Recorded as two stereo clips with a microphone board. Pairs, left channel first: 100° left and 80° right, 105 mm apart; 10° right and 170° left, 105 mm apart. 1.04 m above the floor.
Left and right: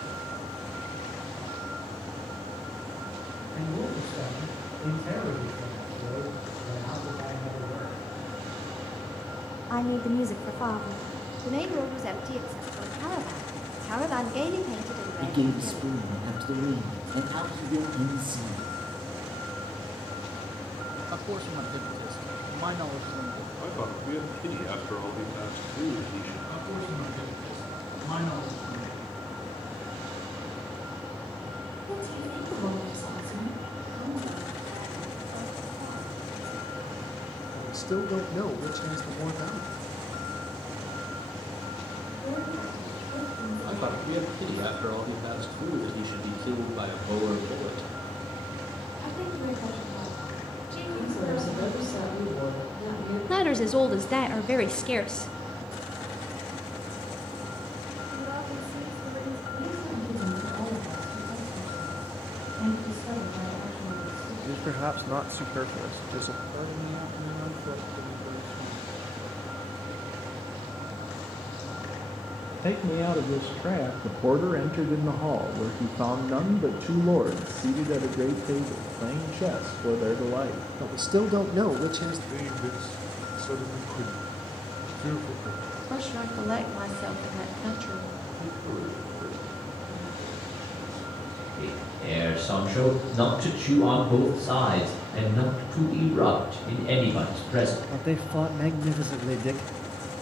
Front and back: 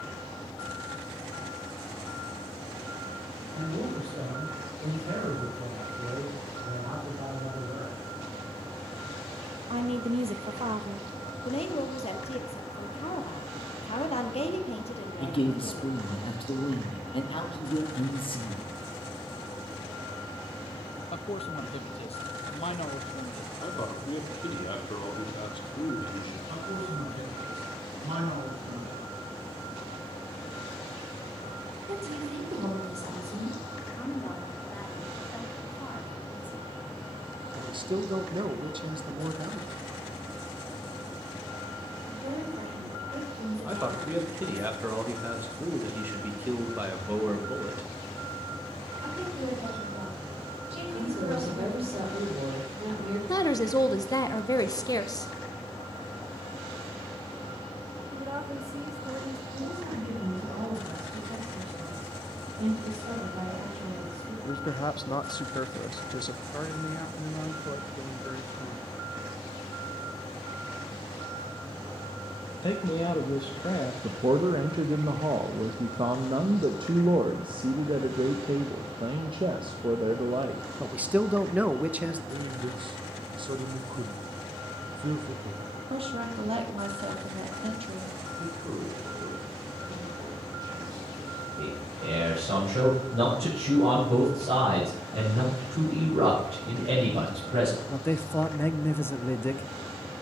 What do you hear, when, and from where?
3.5 s a man speaking: 175° right, 4.5 m
9.7 s a woman speaking: 160° left, 1.2 m
11.4 s a woman speaking: 5° left, 1.6 m
15.2 s a man speaking: 40° right, 2.0 m
21.1 s a man speaking: 30° right, 0.9 m
23.6 s a man speaking: 30° left, 1.9 m
26.5 s a man speaking: 160° left, 7.5 m
31.9 s a woman speaking: 175° left, 4.5 m
33.9 s a woman speaking: 85° right, 2.5 m
37.5 s a man speaking: 145° left, 1.1 m
42.1 s a woman speaking: 150° left, 4 m
43.6 s a man speaking: 120° right, 1.8 m
49.0 s a woman speaking: 175° left, 9.5 m
50.9 s a woman speaking: 150° left, 4 m
53.3 s a woman speaking: 20° left, 1.0 m
58.1 s a woman speaking: 130° right, 2 m
59.5 s a woman speaking: 165° right, 6 m
64.4 s a man speaking: 20° right, 0.6 m
66.5 s a man speaking: 75° right, 0.9 m
72.6 s a man speaking: 30° left, 0.9 m
74.0 s a man speaking: 150° right, 0.9 m
80.8 s a man speaking: 115° right, 1.0 m
82.3 s a man speaking: 175° left, 1.0 m
85.9 s a woman speaking: 165° right, 2 m
88.3 s a man speaking: 140° right, 4.5 m
91.6 s a man speaking: straight behind, 6.5 m
97.9 s a man speaking: 25° right, 0.6 m